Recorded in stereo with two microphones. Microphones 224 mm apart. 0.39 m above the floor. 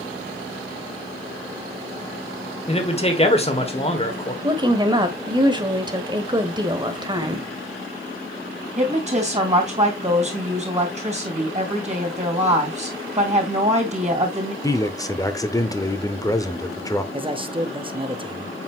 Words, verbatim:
And it would take ever so much longer, of course. Looking him up usually took a good deal of time. Hypnotists are much like those who use electricity every day of their lives, but have no idea of the... Felix had accidentally been present at the trial. As I stood thus meditating,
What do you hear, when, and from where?
2.7 s a man speaking: 25° left (ahead or behind), 1.5 m
4.4 s a woman speaking: 20° right (ahead or behind), 1.4 m
8.8 s a woman speaking: 30° right (ahead or behind), 2.5 m
14.6 s a man speaking: 15° left (ahead or behind), 0.8 m
17.1 s a man speaking: 25° right (ahead or behind), 0.8 m